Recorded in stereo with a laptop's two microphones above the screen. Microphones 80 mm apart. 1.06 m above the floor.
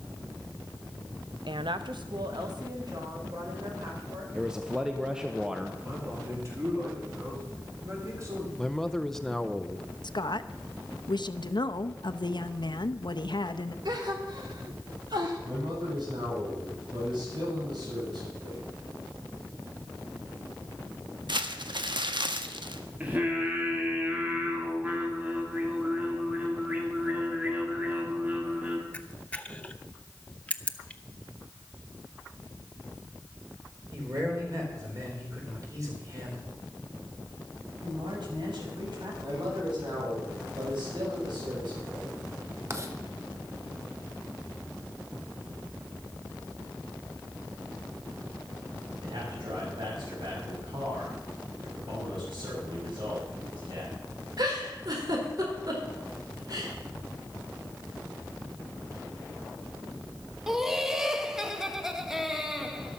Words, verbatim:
And after school, Elsie and John brought in their passport. There was a flooding rush of water. My mother is now old. Scott, wishing to know of the young man what he had in it. My mother is now old, but is still in the service of He rarely met with a man he could not easily handle. A large man should retract. My mother is now old, but is still in the service of God. They have to drive Baxter back to the car. Almost certainly result in his death.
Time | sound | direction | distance
1.5 | a woman speaking | 70° right (ahead or behind) | 0.6 m
4.3 | a man speaking | 10° right (ahead or behind) | 1.0 m
5.8 | a man speaking | 40° right (ahead or behind) | 4 m
8.6 | a man speaking | 5° left (ahead or behind) | 0.6 m
10.0 | a woman speaking | 65° left (ahead or behind) | 0.7 m
13.8 | a gasp | 60° right (ahead or behind) | 1.7 m
15.4 | a man speaking | 70° right (ahead or behind) | 9.5 m
21.3 | crumpling | 70° right (ahead or behind) | 1.0 m
23.0 | singing | 20° right (ahead or behind) | 2.5 m
28.9 | a camera shutter | 15° left (ahead or behind) | 0.6 m
33.9 | a man speaking | 45° right (ahead or behind) | 4 m
37.8 | a woman speaking | 70° right (ahead or behind) | 5.5 m
39.2 | a man speaking | 70° right (ahead or behind) | 7 m
42.7 | writing | 35° right (ahead or behind) | 1.6 m
49.0 | a man speaking | 85° right | 5.5 m
54.4 | a giggle | 55° right (ahead or behind) | 4 m
60.5 | laughter | 5° right (ahead or behind) | 1.6 m